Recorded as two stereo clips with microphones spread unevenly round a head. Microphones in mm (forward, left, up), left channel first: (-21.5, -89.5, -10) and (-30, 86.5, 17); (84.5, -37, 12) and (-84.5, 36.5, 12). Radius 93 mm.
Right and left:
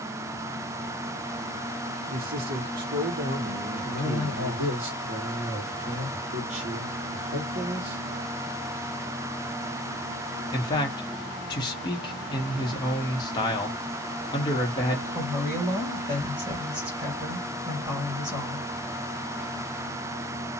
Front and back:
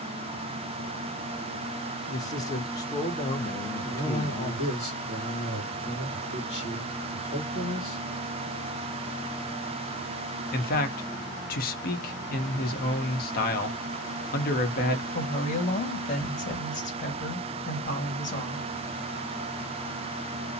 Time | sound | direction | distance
2.1 | a man speaking | 45° left | 0.8 m
3.7 | a man speaking | 30° left | 1.8 m
10.5 | a man speaking | 35° right | 0.8 m
15.2 | a woman speaking | 25° left | 1.7 m